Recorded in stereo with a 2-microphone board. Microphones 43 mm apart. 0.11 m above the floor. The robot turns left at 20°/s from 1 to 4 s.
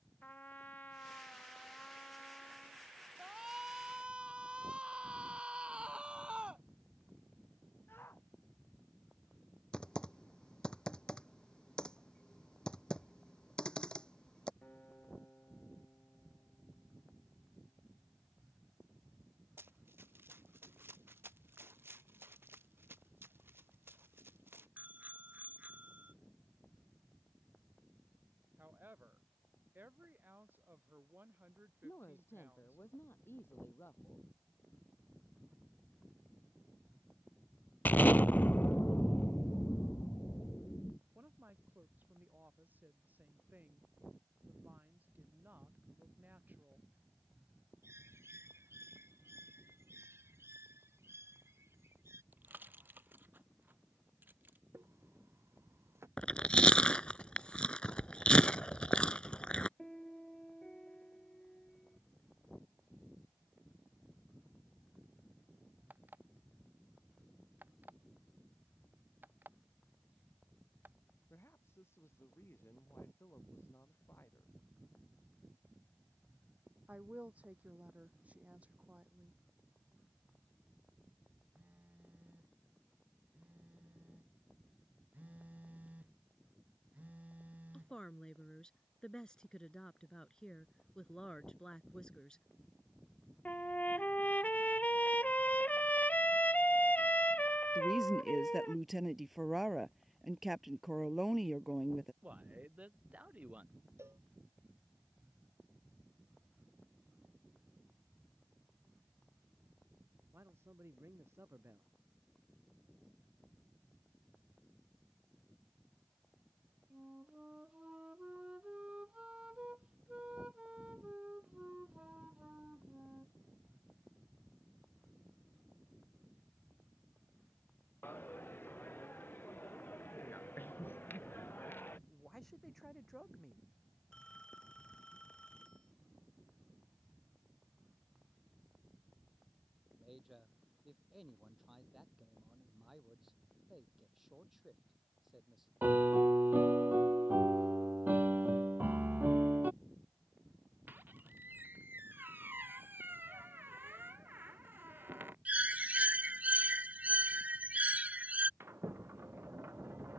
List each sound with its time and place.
0.2 s a trumpet: 40° left; by 2.9 s 5° left
3.2 s a shout: 10° right (ahead or behind); by 6.6 s 25° right (ahead or behind)
7.9 s a shout: 60° left (ahead or behind)
9.7 s typing on a keyboard: 20° left (ahead or behind)
14.6 s a guitar: 40° left (ahead or behind)
19.6 s running footsteps: 65° right (ahead or behind); by 24.7 s 60° right (ahead or behind)
24.8 s a bicycle bell: 35° right (ahead or behind)
28.6 s a woman speaking: 50° right (ahead or behind)
31.8 s a woman speaking: 65° left (ahead or behind)
37.9 s an explosion: 50° left (ahead or behind)
41.1 s a woman speaking: 45° right (ahead or behind)
47.8 s a bird: 85° right
52.3 s a pop: 50° right (ahead or behind)
54.7 s footsteps: 90° right
56.2 s chewing: 25° left (ahead or behind)
59.8 s a piano: 15° left (ahead or behind)
65.9 s an alarm clock: 50° right (ahead or behind)
71.3 s a woman speaking: 75° left (ahead or behind)
76.9 s a woman speaking: 35° right (ahead or behind)
81.5 s a phone buzzing: 35° right (ahead or behind)
87.7 s a woman speaking: 20° left (ahead or behind)
93.5 s a trumpet: 40° left (ahead or behind)
97.8 s a woman speaking: 5° right (ahead or behind)
102.2 s a man speaking: 35° right (ahead or behind)
104.0 s a cowbell: 85° right
110.3 s a man speaking: 80° right
116.9 s a flute: 25° right (ahead or behind)
128.0 s a dropped coin: 55° left (ahead or behind)
132.1 s a man speaking: 5° left (ahead or behind)
134.1 s a phone ringing: 25° left (ahead or behind)
140.0 s a man speaking: 10° right (ahead or behind)
145.8 s a piano: 45° right (ahead or behind)
150.9 s a squeak: 50° right (ahead or behind)
155.4 s a bird: 35° right (ahead or behind)
158.6 s a sliding door: 70° right (ahead or behind)